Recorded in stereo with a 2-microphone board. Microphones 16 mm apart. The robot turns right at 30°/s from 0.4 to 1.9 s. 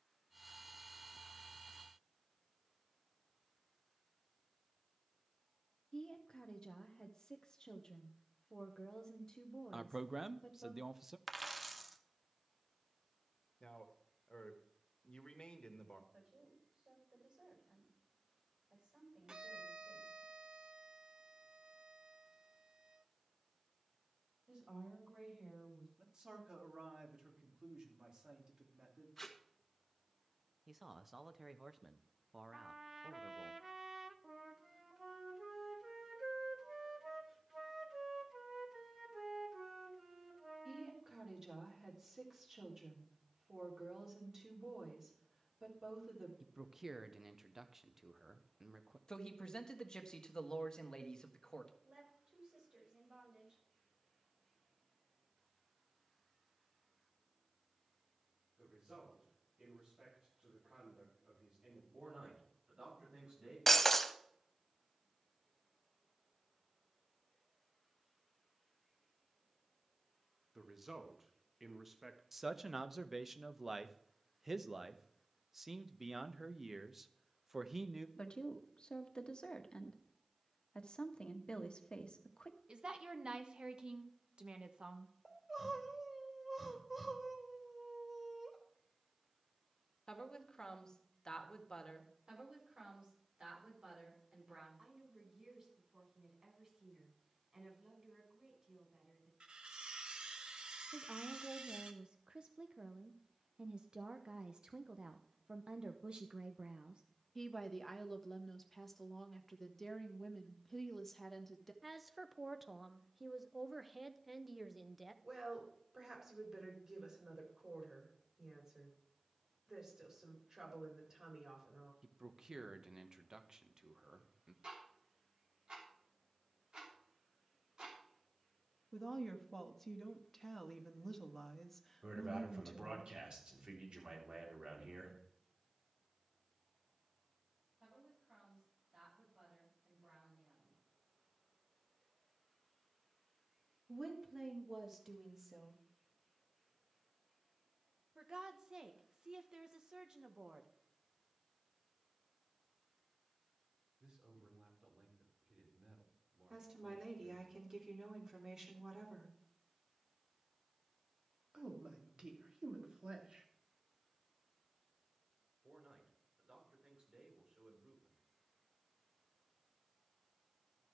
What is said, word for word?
He and Kharija had six children, four girls and two Our boys, program, but said the both officer. Now, or you remained in the bar. But you served the dessert, and like something in Philly's taste. His iron gray hair was. Let Sarka arrive at her conclusion by scientific method. He saw a solitary horseman, far out, over the wolf. He and Kharija had six children, four girls and two boys, but both of them. He procured an introduction to her, and requ- so he presented the gypsy to the lords and ladies of the court. Left two sisters in bondage. The result, in respect to the conduct of his in four night, the doctor thinks Dave. The result, in respect. Such an observation of life, his life, seemed beyond her years, for he knew. But you served the dessert, and had something in Billy's face, a quick. Is that your knife, Harry King? Demanded Thong. Cover with crumbs, dot with butter. Cover with crumbs, dot with butter, and brown. I knew her years before he had ever seen her, and have loved her a great deal better than. His iron gray hair was crisply curly, and his dark eyes twinkled out from under bushy gray brows. He by the Isle of Lemnos passed along after the daring women pitiless had unto death. As for poor Tom, he was over head and ears in debt. Well, perhaps you would better give us another quarter, he answered. There's still some trouble in the tummy off and on. He procured an introduction to her. With all your faults, you don't tell even little lies. Heard about him from the broadcasts and figured you might land around here. Cover with crumbs, dot with butter, and brown the onion. Gwynplaine was doing so. For God's sake, see if there's a surgeon aboard. This overlapped a length of pitted metal. As to my lady, I can give you no information whatever. Oh, my dear, human flesh. For night, the doctor thinks day will show improvement.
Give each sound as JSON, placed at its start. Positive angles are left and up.
{"t": 5.9, "sound": "a woman speaking", "side_deg": 40, "distance_m": 1.0}
{"t": 9.7, "sound": "a man speaking", "side_deg": -25, "distance_m": 0.5}
{"t": 11.3, "sound": "a dropped coin", "side_deg": -5, "distance_m": 0.8}
{"t": 13.6, "sound": "a man speaking", "side_deg": 70, "distance_m": 1.4}
{"t": 16.1, "sound": "a woman speaking", "side_deg": -85, "distance_m": 6.5}
{"t": 19.3, "sound": "a violin", "side_deg": -55, "distance_m": 0.7}
{"t": 24.5, "sound": "a woman speaking", "side_deg": -85, "distance_m": 5.0}
{"t": 26.0, "sound": "a man speaking", "side_deg": -55, "distance_m": 2.5}
{"t": 29.2, "sound": "tape being pulled", "side_deg": 15, "distance_m": 1.2}
{"t": 30.7, "sound": "a man speaking", "side_deg": -10, "distance_m": 0.7}
{"t": 32.5, "sound": "a trumpet", "side_deg": -15, "distance_m": 0.8}
{"t": 34.2, "sound": "a flute", "side_deg": -20, "distance_m": 1.7}
{"t": 40.6, "sound": "a woman speaking", "side_deg": -30, "distance_m": 3.5}
{"t": 46.4, "sound": "a man speaking", "side_deg": -20, "distance_m": 0.7}
{"t": 49.1, "sound": "a man speaking", "side_deg": 45, "distance_m": 1.4}
{"t": 51.8, "sound": "a woman speaking", "side_deg": -70, "distance_m": 4.5}
{"t": 58.6, "sound": "a man speaking", "side_deg": -65, "distance_m": 7.0}
{"t": 61.9, "sound": "a man speaking", "side_deg": -80, "distance_m": 7.5}
{"t": 63.7, "sound": "breaking glass", "side_deg": 15, "distance_m": 1.1}
{"t": 70.5, "sound": "a man speaking", "side_deg": -15, "distance_m": 1.2}
{"t": 72.3, "sound": "a man speaking", "side_deg": -20, "distance_m": 0.8}
{"t": 78.2, "sound": "a woman speaking", "side_deg": 70, "distance_m": 1.2}
{"t": 82.7, "sound": "a woman speaking", "side_deg": -75, "distance_m": 1.2}
{"t": 85.2, "sound": "crying", "side_deg": -10, "distance_m": 3.0}
{"t": 90.1, "sound": "a woman speaking", "side_deg": 45, "distance_m": 1.7}
{"t": 92.3, "sound": "a woman speaking", "side_deg": -65, "distance_m": 4.5}
{"t": 94.8, "sound": "a woman speaking", "side_deg": -35, "distance_m": 5.5}
{"t": 99.4, "sound": "cutlery clinking", "side_deg": -75, "distance_m": 1.1}
{"t": 100.9, "sound": "a woman speaking", "side_deg": -65, "distance_m": 0.8}
{"t": 107.3, "sound": "a woman speaking", "side_deg": 10, "distance_m": 1.3}
{"t": 111.8, "sound": "a woman speaking", "side_deg": -5, "distance_m": 0.9}
{"t": 115.2, "sound": "a woman speaking", "side_deg": -40, "distance_m": 4.5}
{"t": 122.0, "sound": "a man speaking", "side_deg": -40, "distance_m": 1.1}
{"t": 124.6, "sound": "ticking", "side_deg": -65, "distance_m": 3.0}
{"t": 128.9, "sound": "a woman speaking", "side_deg": 15, "distance_m": 1.4}
{"t": 132.0, "sound": "a man speaking", "side_deg": -80, "distance_m": 3.5}
{"t": 137.8, "sound": "a woman speaking", "side_deg": -70, "distance_m": 7.0}
{"t": 143.9, "sound": "a woman speaking", "side_deg": -25, "distance_m": 2.5}
{"t": 148.2, "sound": "a woman speaking", "side_deg": -50, "distance_m": 1.4}
{"t": 154.0, "sound": "a man speaking", "side_deg": -75, "distance_m": 4.0}
{"t": 156.5, "sound": "a woman speaking", "side_deg": -40, "distance_m": 3.0}
{"t": 161.5, "sound": "a woman speaking", "side_deg": -90, "distance_m": 2.5}
{"t": 165.6, "sound": "a man speaking", "side_deg": -75, "distance_m": 3.5}